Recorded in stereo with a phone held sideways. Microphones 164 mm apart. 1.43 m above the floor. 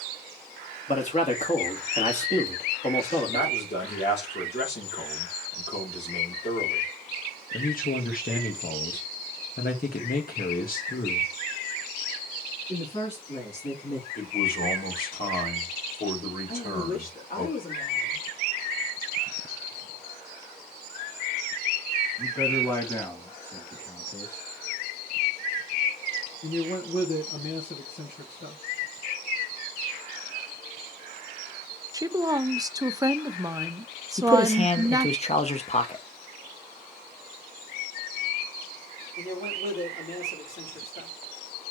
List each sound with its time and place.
0.9 s a man speaking: 45° left (ahead or behind), 2.0 m
3.2 s a man speaking: 80° left, 3.5 m
7.5 s a man speaking: 55° left (ahead or behind), 1.4 m
12.7 s a woman speaking: 35° left (ahead or behind), 3.5 m
14.2 s a man speaking: 65° left (ahead or behind), 5.5 m
16.5 s a woman speaking: 55° left (ahead or behind), 3.5 m
22.2 s a man speaking: 25° left (ahead or behind), 2.5 m
26.4 s a man speaking: 80° left, 1.7 m
31.9 s a woman speaking: 20° right (ahead or behind), 0.5 m
34.2 s a man speaking: 40° left (ahead or behind), 0.9 m
39.2 s a man speaking: 65° left (ahead or behind), 4 m